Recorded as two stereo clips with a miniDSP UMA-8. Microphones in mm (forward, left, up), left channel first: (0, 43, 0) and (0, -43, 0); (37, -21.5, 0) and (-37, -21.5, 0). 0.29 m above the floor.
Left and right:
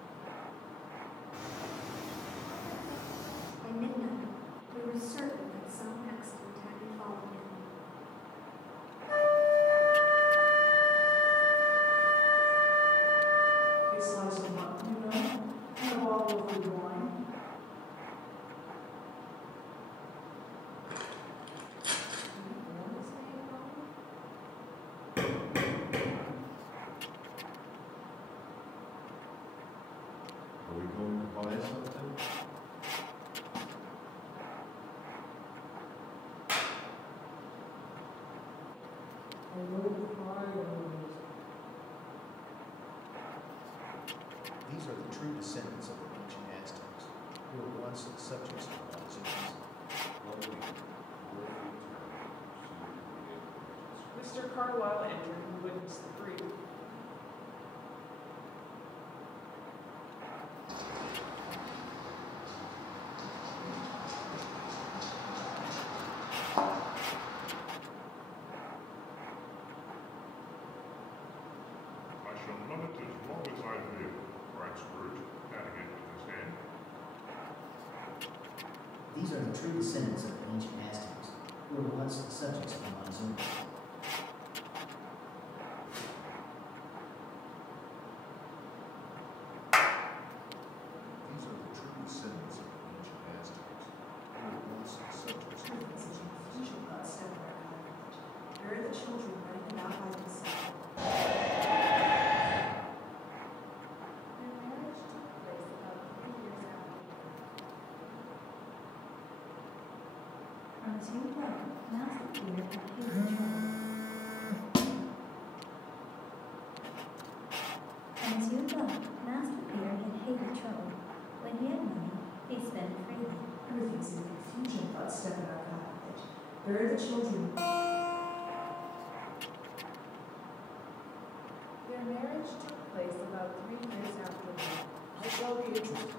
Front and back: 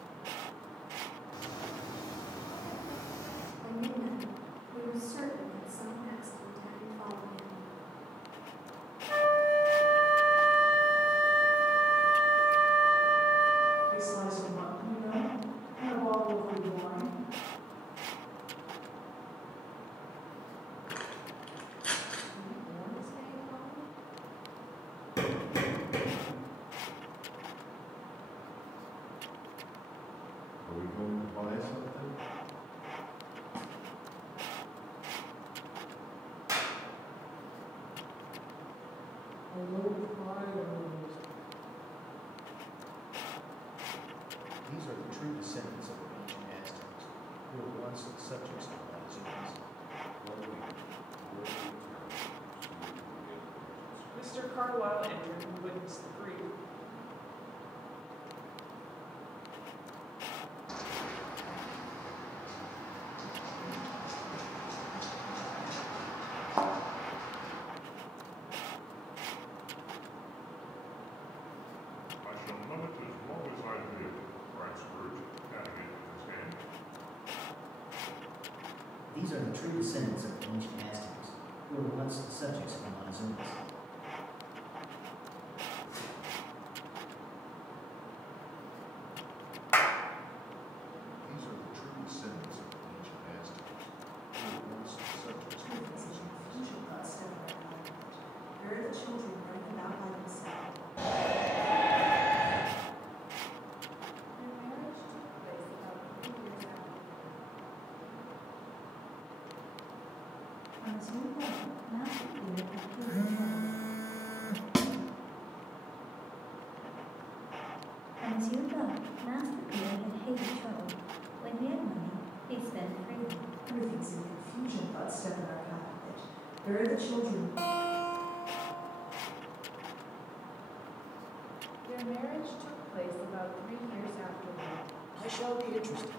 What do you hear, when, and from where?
1.3 s footsteps: 15° right, 2 m; by 3.5 s 50° left, 1.4 m
3.6 s a woman speaking: 165° right, 3 m
9.1 s a flute: 110° left, 2.5 m
13.9 s a woman speaking: 20° left, 3 m
20.9 s tearing paper: 75° right, 1.1 m
22.3 s a woman speaking: 85° right, 1.7 m
25.2 s hammering: 30° right, 3.5 m
30.6 s a man speaking: 5° right, 2.0 m
33.5 s a snare drum: 125° left, 0.8 m
36.5 s a clap: 155° right, 1.8 m
39.5 s a woman speaking: 75° left, 2 m
44.6 s a man speaking: 170° left, 0.9 m
50.2 s a man speaking: 35° left, 1.8 m
54.1 s a woman speaking: 115° left, 0.9 m
60.7 s running footsteps: 80° right, 0.8 m; by 67.6 s 55° right, 6.5 m
66.6 s a thud: 110° right, 1.4 m
72.2 s a man speaking: 15° left, 1.6 m
79.1 s a man speaking: 120° left, 3 m
85.8 s a whoosh: 20° left, 2.5 m
89.7 s a clap: 5° right, 0.9 m
91.2 s a man speaking: 120° right, 1.3 m
95.6 s a woman speaking: 15° left, 3.5 m
101.0 s a shout: 50° right, 1.9 m
104.4 s a woman speaking: 135° right, 2 m
110.8 s a woman speaking: 15° right, 2.5 m
113.0 s a phone buzzing: 45° right, 0.6 m
114.8 s a snare drum: 95° left, 0.5 m
118.2 s a woman speaking: 130° right, 1.1 m
123.7 s a woman speaking: 60° right, 2.5 m
127.6 s a guitar: 45° left, 1.2 m
131.9 s a woman speaking: 55° left, 1.2 m
135.2 s a man speaking: 75° right, 0.9 m